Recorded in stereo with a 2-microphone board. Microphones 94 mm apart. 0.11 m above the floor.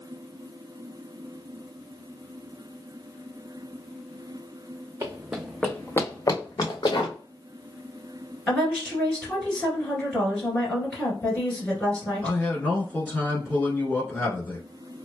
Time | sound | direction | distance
5.0 | running footsteps | 30° right (ahead or behind) | 0.6 m
8.5 | a woman speaking | 10° left (ahead or behind) | 1.5 m
12.2 | a man speaking | 15° left (ahead or behind) | 1.1 m